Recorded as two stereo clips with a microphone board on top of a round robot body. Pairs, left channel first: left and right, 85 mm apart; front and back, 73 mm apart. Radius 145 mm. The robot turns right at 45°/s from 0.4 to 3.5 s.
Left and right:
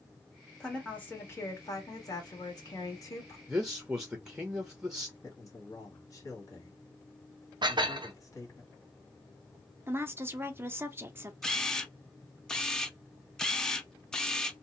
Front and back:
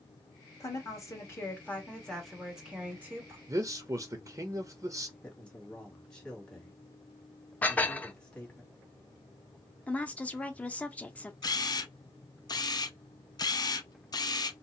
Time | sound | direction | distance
0.6 | a woman speaking | 10° left | 1.6 m
3.5 | a man speaking | 170° right | 0.8 m
5.2 | a man speaking | 70° left | 1.6 m
7.6 | dishes clattering | 70° right | 0.6 m
9.9 | a woman speaking | 55° right | 0.8 m
11.4 | a camera shutter | 10° left | 0.6 m